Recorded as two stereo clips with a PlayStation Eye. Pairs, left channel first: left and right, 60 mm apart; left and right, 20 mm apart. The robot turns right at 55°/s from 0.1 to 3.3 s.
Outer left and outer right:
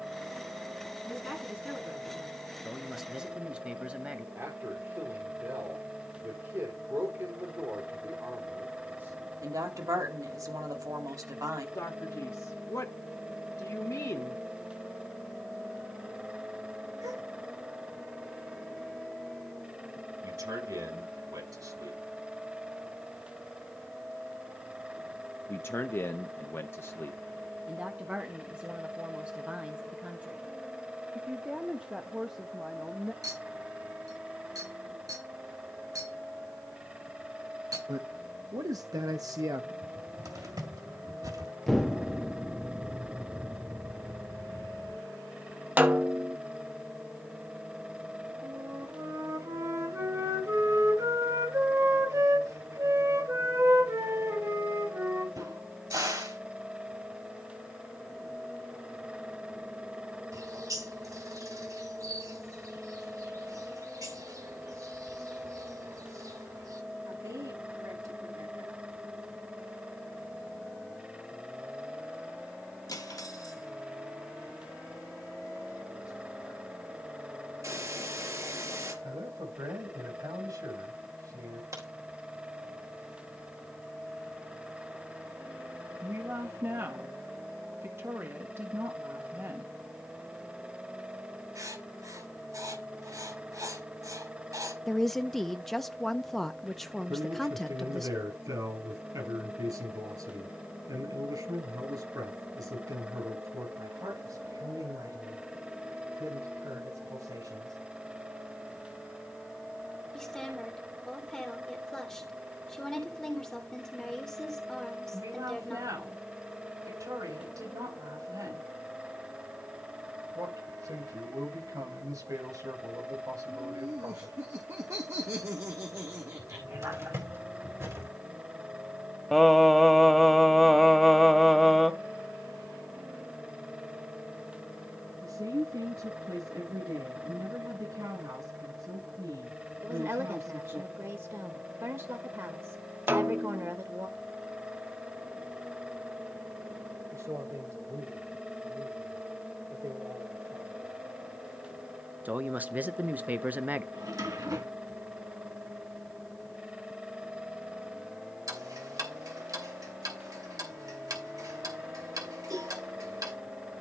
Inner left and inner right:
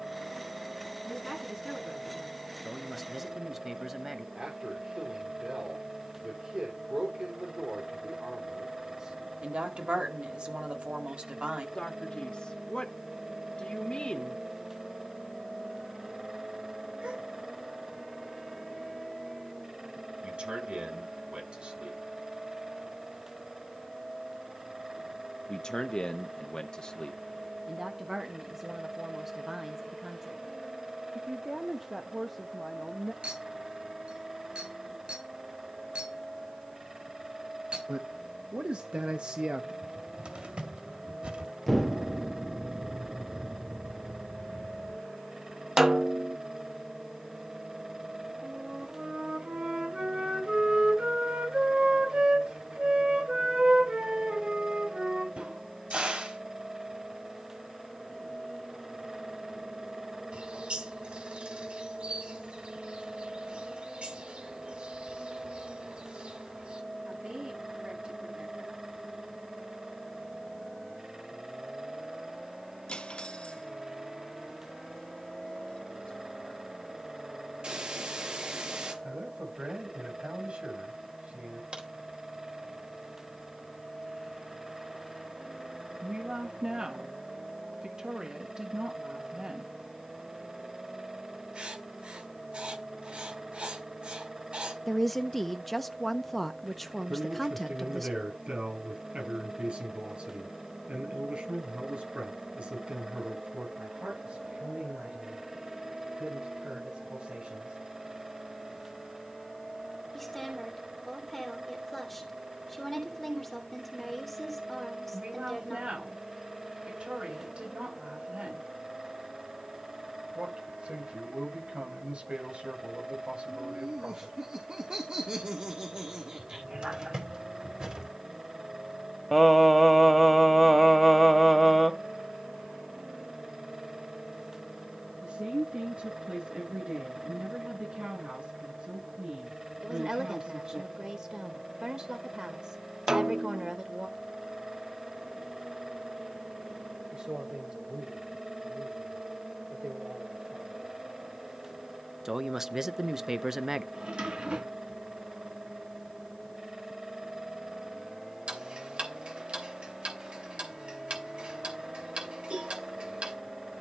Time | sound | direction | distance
1.1 | a woman speaking | 165° left | 8 m
2.6 | a man speaking | 165° left | 1.2 m
4.3 | a man speaking | 40° right (ahead or behind) | 3.5 m
9.4 | a woman speaking | 70° right (ahead or behind) | 2 m
11.8 | a man speaking | 60° left (ahead or behind) | 1.5 m
17.0 | a gasp | 85° right | 9 m
20.2 | a man speaking | 85° right | 7 m
25.5 | a man speaking | 40° left (ahead or behind) | 0.6 m
27.7 | a woman speaking | 20° right (ahead or behind) | 1.0 m
31.1 | a woman speaking | 10° right (ahead or behind) | 0.7 m
33.2 | a clink | 80° right | 5 m
37.9 | a man speaking | 75° right (ahead or behind) | 0.8 m
39.8 | a cupboard door | 80° right | 2 m
41.7 | an explosion | centre (ahead or behind) | 1.6 m
45.8 | a snare drum | 30° right (ahead or behind) | 0.9 m
48.4 | a flute | 65° right (ahead or behind) | 5.5 m
55.4 | a crack | 90° right | 5 m
60.3 | a bird | 75° right (ahead or behind) | 2 m
67.1 | a woman speaking | 70° right (ahead or behind) | 6 m
72.9 | cutlery clinking | 80° left | 1.1 m
77.6 | a hiss | 60° right (ahead or behind) | 4.5 m
79.0 | a man speaking | 85° right | 4.5 m
81.7 | a crack | 65° right (ahead or behind) | 3.5 m
86.0 | a woman speaking | 45° right (ahead or behind) | 1.7 m
91.5 | writing | 75° right (ahead or behind) | 7.5 m
94.9 | a woman speaking | 5° left (ahead or behind) | 0.6 m
97.1 | a man speaking | 85° right | 8 m
103.8 | a man speaking | 80° right | 7 m
110.1 | a woman speaking | 10° left (ahead or behind) | 3 m
115.1 | a woman speaking | 75° right (ahead or behind) | 7 m
120.3 | a man speaking | 85° right | 6 m
123.5 | laughter | 60° right (ahead or behind) | 1.9 m
126.4 | a cupboard door | 45° right (ahead or behind) | 3.5 m
129.3 | singing | centre (ahead or behind) | 0.9 m
135.2 | a woman speaking | 85° right | 9 m
139.8 | a woman speaking | 45° right (ahead or behind) | 1.4 m
143.1 | a snare drum | 40° right (ahead or behind) | 0.6 m
147.1 | a man speaking | 55° right (ahead or behind) | 3 m
152.2 | a man speaking | 25° right (ahead or behind) | 0.5 m
153.9 | a drawer | 75° right (ahead or behind) | 3 m
158.5 | ticking | 75° right (ahead or behind) | 2.5 m
162.5 | a cowbell | 85° right | 8.5 m